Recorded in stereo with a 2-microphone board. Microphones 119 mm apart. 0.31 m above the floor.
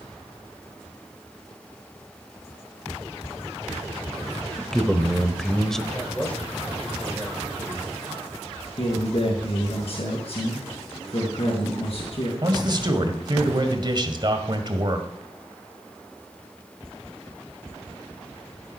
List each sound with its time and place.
4.6 s a man speaking: 5° left (ahead or behind), 0.9 m
5.9 s a man speaking: 15° left (ahead or behind), 1.4 m
8.8 s a man speaking: 55° left (ahead or behind), 3.5 m
12.4 s a man speaking: 40° right (ahead or behind), 1.6 m